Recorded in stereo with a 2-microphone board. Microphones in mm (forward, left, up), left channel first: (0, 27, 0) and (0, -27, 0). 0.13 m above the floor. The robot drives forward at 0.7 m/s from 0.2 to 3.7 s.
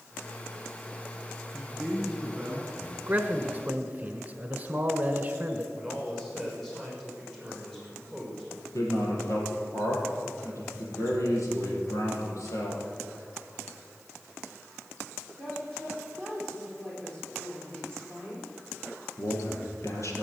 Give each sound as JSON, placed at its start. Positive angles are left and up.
{"t": 1.5, "sound": "a man speaking", "side_deg": -10, "distance_m": 4.5}
{"t": 3.1, "sound": "a man speaking", "side_deg": -30, "distance_m": 1.1}
{"t": 5.7, "sound": "a man speaking", "side_deg": 5, "distance_m": 5.5}
{"t": 8.7, "sound": "a man speaking", "side_deg": 70, "distance_m": 5.0}
{"t": 15.4, "sound": "a woman speaking", "side_deg": 15, "distance_m": 7.0}
{"t": 19.2, "sound": "a man speaking", "side_deg": 65, "distance_m": 3.5}